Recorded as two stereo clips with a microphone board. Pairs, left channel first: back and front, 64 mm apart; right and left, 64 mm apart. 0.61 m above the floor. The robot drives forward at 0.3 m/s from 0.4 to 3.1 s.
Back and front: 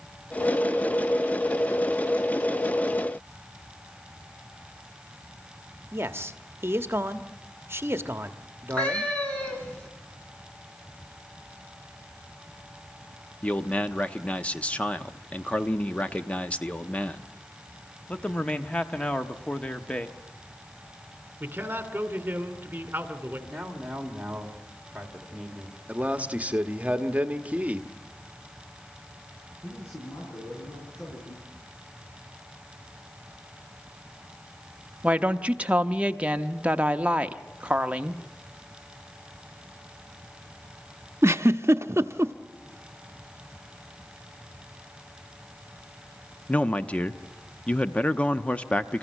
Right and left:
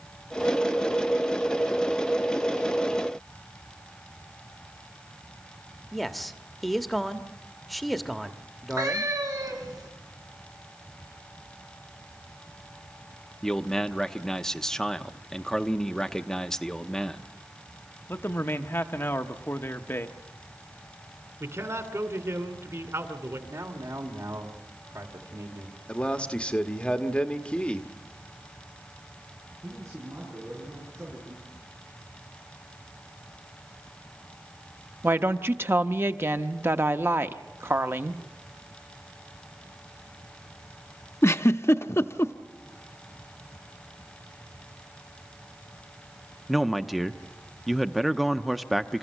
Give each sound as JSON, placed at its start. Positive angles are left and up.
{"t": 5.9, "sound": "a man speaking", "azimuth_deg": 0, "distance_m": 1.0}
{"t": 8.7, "sound": "a cat meowing", "azimuth_deg": 110, "distance_m": 3.0}
{"t": 13.4, "sound": "a man speaking", "azimuth_deg": -160, "distance_m": 0.7}
{"t": 18.1, "sound": "a man speaking", "azimuth_deg": -120, "distance_m": 1.0}
{"t": 21.4, "sound": "a man speaking", "azimuth_deg": 55, "distance_m": 2.5}
{"t": 23.5, "sound": "a man speaking", "azimuth_deg": 90, "distance_m": 2.5}
{"t": 25.9, "sound": "a man speaking", "azimuth_deg": -35, "distance_m": 1.1}
{"t": 29.6, "sound": "a man speaking", "azimuth_deg": 140, "distance_m": 7.0}
{"t": 35.0, "sound": "a woman speaking", "azimuth_deg": 60, "distance_m": 0.8}
{"t": 41.2, "sound": "a giggle", "azimuth_deg": -45, "distance_m": 0.6}
{"t": 46.5, "sound": "a man speaking", "azimuth_deg": 175, "distance_m": 0.6}